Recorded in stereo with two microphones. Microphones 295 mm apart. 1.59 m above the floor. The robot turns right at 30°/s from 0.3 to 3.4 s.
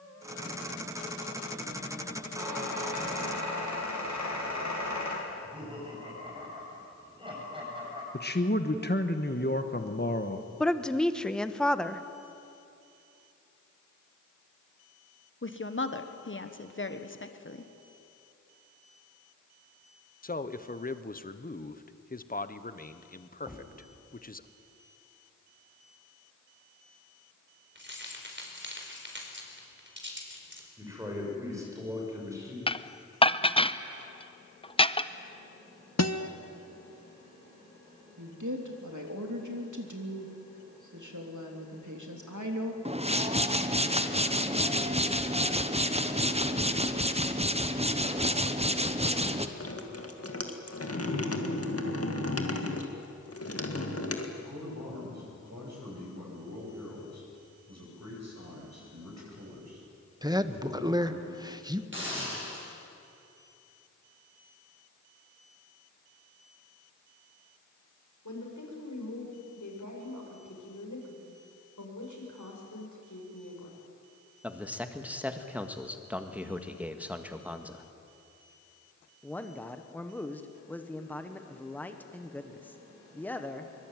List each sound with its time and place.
2.4 s a squeak: 80° left, 6.5 m; by 5.2 s 110° left, 6.5 m
5.3 s laughter: 15° right (ahead or behind), 8.5 m
8.1 s a man speaking: 35° left (ahead or behind), 1.2 m
10.6 s a woman speaking: 5° left (ahead or behind), 1.1 m
15.4 s a woman speaking: 40° left (ahead or behind), 1.4 m
20.2 s a man speaking: 30° left (ahead or behind), 1.1 m
23.5 s a thud: 5° right (ahead or behind), 3.5 m
27.8 s keys jangling: 40° right (ahead or behind), 4.5 m
30.8 s a man speaking: 10° right (ahead or behind), 6.5 m
32.7 s dishes clattering: 20° left (ahead or behind), 0.6 m
36.0 s a guitar: 60° left (ahead or behind), 0.9 m
38.2 s a woman speaking: 80° right, 3.5 m
42.9 s a whoosh: 20° right (ahead or behind), 0.9 m
49.6 s dripping: 50° left (ahead or behind), 2 m
54.4 s a man speaking: 60° right (ahead or behind), 10 m
60.2 s a man speaking: 15° right (ahead or behind), 1.1 m
61.9 s a hiss: 40° right (ahead or behind), 8.5 m
68.2 s a woman speaking: 80° left, 6.5 m
74.4 s a man speaking: 5° right (ahead or behind), 1.8 m
79.2 s a man speaking: 5° left (ahead or behind), 1.3 m